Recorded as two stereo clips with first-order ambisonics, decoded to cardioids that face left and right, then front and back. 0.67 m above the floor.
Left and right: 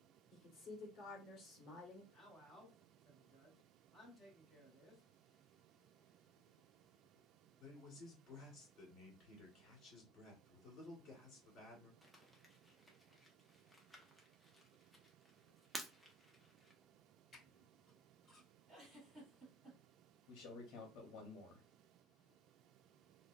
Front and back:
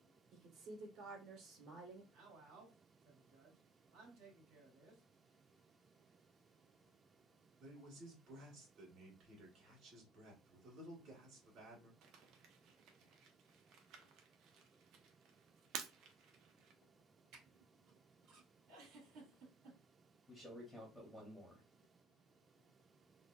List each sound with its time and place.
0.3 s a woman speaking: 140° left, 2 m
2.1 s a man speaking: straight behind, 2.5 m
7.6 s a man speaking: 140° left, 2 m
12.0 s crumpling: 170° left, 0.6 m
15.7 s breaking glass: 175° right, 0.5 m
17.3 s a squeak: 155° left, 2 m
18.7 s a giggle: 175° right, 2.5 m
20.3 s a man speaking: 90° left, 0.9 m